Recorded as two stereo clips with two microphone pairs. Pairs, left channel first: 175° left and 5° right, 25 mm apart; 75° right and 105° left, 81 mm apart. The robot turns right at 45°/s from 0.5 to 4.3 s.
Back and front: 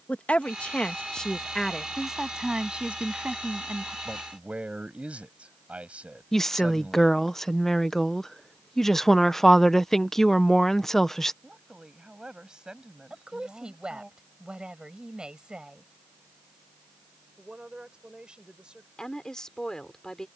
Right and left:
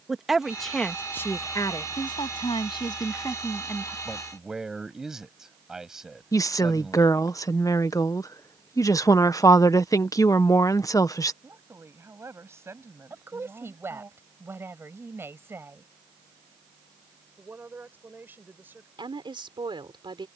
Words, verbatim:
With every chant she is at it. Since that time she has been fretting and... But where is it? I said. You silly Suddenly. girl, said Marigold. You just want our father to think you are more unselfish. Luckily, however, sentiment... Of course he wept, whatever he may say. What other explanation did the circus... Emma is spoiled by being...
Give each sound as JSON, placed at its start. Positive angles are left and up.
{"t": 0.1, "sound": "a woman speaking", "azimuth_deg": -165}
{"t": 2.0, "sound": "a woman speaking", "azimuth_deg": -90}
{"t": 4.0, "sound": "a man speaking", "azimuth_deg": 10}
{"t": 6.3, "sound": "a woman speaking", "azimuth_deg": -115}
{"t": 11.4, "sound": "a woman speaking", "azimuth_deg": 50}
{"t": 13.1, "sound": "a woman speaking", "azimuth_deg": 45}
{"t": 17.4, "sound": "a woman speaking", "azimuth_deg": 40}
{"t": 19.0, "sound": "a woman speaking", "azimuth_deg": 105}